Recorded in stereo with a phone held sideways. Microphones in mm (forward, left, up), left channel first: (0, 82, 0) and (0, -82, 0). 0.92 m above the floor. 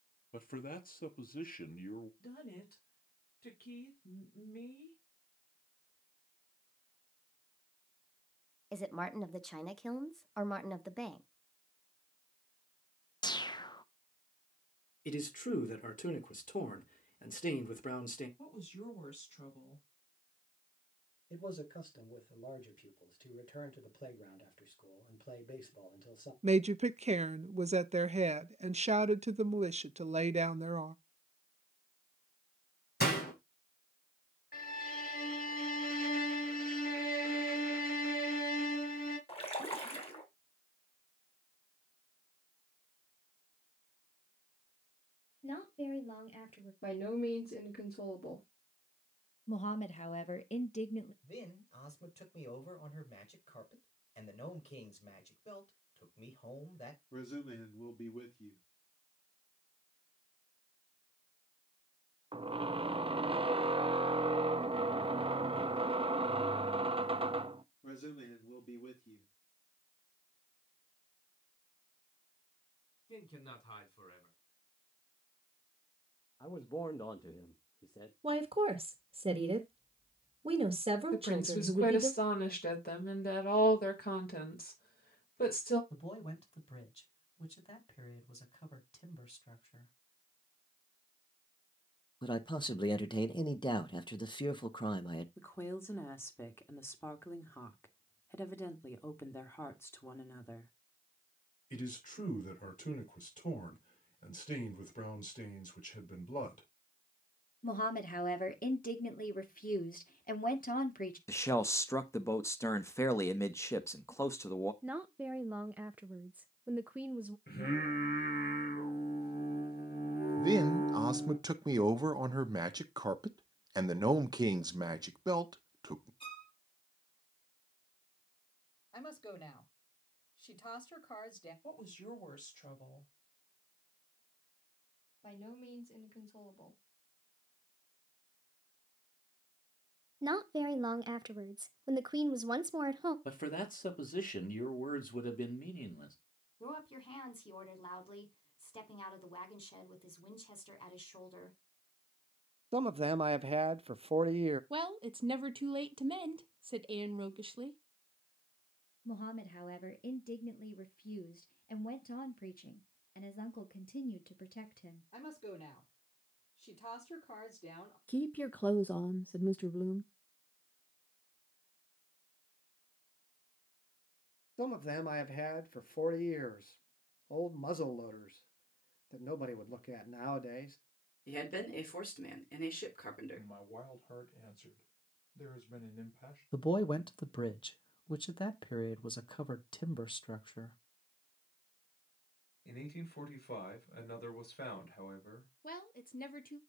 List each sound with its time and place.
0.3 s a man speaking: 60° left (ahead or behind), 1.6 m
2.2 s a woman speaking: 70° left (ahead or behind), 4 m
8.7 s a woman speaking: centre (ahead or behind), 0.9 m
13.2 s a whoosh: 25° left (ahead or behind), 0.5 m
15.1 s a man speaking: 55° left (ahead or behind), 2 m
18.4 s a woman speaking: 45° left (ahead or behind), 5 m
21.3 s a man speaking: 55° left (ahead or behind), 6 m
26.4 s a woman speaking: 45° right (ahead or behind), 0.5 m
33.0 s a door slam: 75° left (ahead or behind), 4 m
34.5 s a violin: 65° left (ahead or behind), 2 m
39.3 s a splash: 35° left (ahead or behind), 2.5 m
45.4 s a woman speaking: 40° left (ahead or behind), 5.5 m
46.8 s a woman speaking: 75° left (ahead or behind), 2.5 m
49.5 s a woman speaking: 45° left (ahead or behind), 1.1 m
51.2 s a man speaking: 40° left (ahead or behind), 3.5 m
57.1 s a man speaking: 35° left (ahead or behind), 1.8 m
62.3 s a squeak: 35° right (ahead or behind), 0.5 m
67.8 s a man speaking: 50° left (ahead or behind), 3 m
73.1 s a man speaking: 35° left (ahead or behind), 4 m
76.4 s a man speaking: 25° left (ahead or behind), 0.9 m
78.2 s a woman speaking: 35° right (ahead or behind), 1.2 m
81.1 s a woman speaking: 70° left (ahead or behind), 4 m
85.9 s a man speaking: 40° left (ahead or behind), 4 m
92.2 s a man speaking: 30° left (ahead or behind), 1.1 m
95.4 s a woman speaking: 15° left (ahead or behind), 1.5 m
101.7 s a man speaking: 50° left (ahead or behind), 5 m
107.6 s a woman speaking: 60° left (ahead or behind), 2.0 m
111.3 s a man speaking: 15° left (ahead or behind), 1.1 m
114.8 s a woman speaking: 10° right (ahead or behind), 0.5 m
117.5 s singing: 80° left, 4.5 m
120.4 s a man speaking: 25° right (ahead or behind), 0.9 m
126.2 s a violin: 35° left (ahead or behind), 3 m
128.9 s a woman speaking: 25° left (ahead or behind), 2.5 m
131.6 s a woman speaking: 50° left (ahead or behind), 5.5 m
135.2 s a woman speaking: 40° left (ahead or behind), 4 m
140.2 s a woman speaking: 25° right (ahead or behind), 0.9 m
143.2 s a man speaking: 55° left (ahead or behind), 2.5 m
146.6 s a woman speaking: 35° left (ahead or behind), 3.5 m
152.7 s a man speaking: 35° right (ahead or behind), 0.6 m
154.7 s a woman speaking: 30° right (ahead or behind), 1.0 m
159.1 s a woman speaking: 65° left (ahead or behind), 1.3 m
165.1 s a woman speaking: 45° left (ahead or behind), 3 m
168.1 s a woman speaking: 10° left (ahead or behind), 0.8 m
174.6 s a man speaking: 60° left (ahead or behind), 1.6 m
181.3 s a man speaking: 60° left (ahead or behind), 4 m
183.3 s a man speaking: 80° left, 3.5 m
186.5 s a man speaking: 30° left (ahead or behind), 0.8 m
192.7 s a man speaking: 80° left, 4.5 m
195.6 s a woman speaking: 65° left (ahead or behind), 1.8 m